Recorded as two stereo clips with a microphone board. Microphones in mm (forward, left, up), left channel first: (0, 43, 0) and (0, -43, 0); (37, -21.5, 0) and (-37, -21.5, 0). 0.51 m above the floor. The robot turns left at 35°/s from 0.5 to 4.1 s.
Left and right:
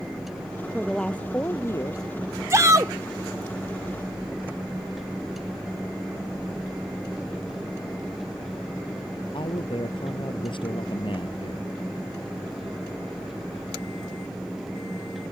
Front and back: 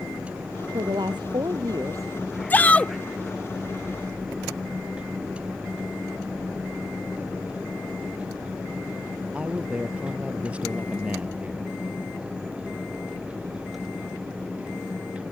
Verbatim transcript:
For the last four years. No! I will bear climb out of this door like a man.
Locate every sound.
0.7 s a woman speaking: straight behind; by 2.1 s 130° left
2.5 s a shout: 50° right; by 2.9 s 65° right
9.3 s a man speaking: 105° left